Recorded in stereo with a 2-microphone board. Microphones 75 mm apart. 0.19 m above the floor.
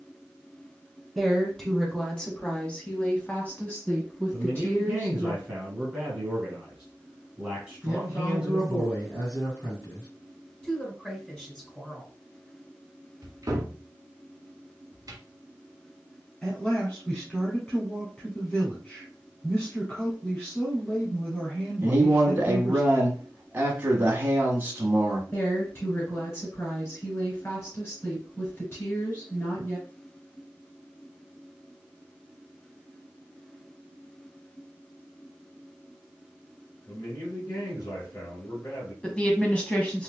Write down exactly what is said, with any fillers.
There, to her glad surprise, he lay fast asleep with the, the tears. The gangs I found were badly organized, lacked strong hands or a boy as an apprentice. Two little crayfishes quarrel. At last we started to walk to the village. Mister Copley so laden with our hand. And he wanted a run after the hounds tomorrow. There, to her glad surprise, he lay fast asleep with the tears not yet. Many of the gangs I found were badly. But the administration's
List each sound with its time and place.
1.1 s a woman speaking: centre (ahead or behind), 1.5 m; by 5.3 s 25° left (ahead or behind), 1.6 m
4.3 s a man speaking: 15° right (ahead or behind), 1.8 m
7.8 s a man speaking: 45° left (ahead or behind), 1.9 m
10.6 s a woman speaking: 10° left (ahead or behind), 2 m
13.2 s a cupboard door: 45° right (ahead or behind), 1.1 m
16.4 s a man speaking: 20° left (ahead or behind), 1.4 m
21.8 s a man speaking: 25° right (ahead or behind), 1.2 m
25.3 s a woman speaking: 30° left (ahead or behind), 2.5 m
36.9 s a man speaking: 40° left (ahead or behind), 2.5 m
39.0 s a woman speaking: 15° left (ahead or behind), 1.1 m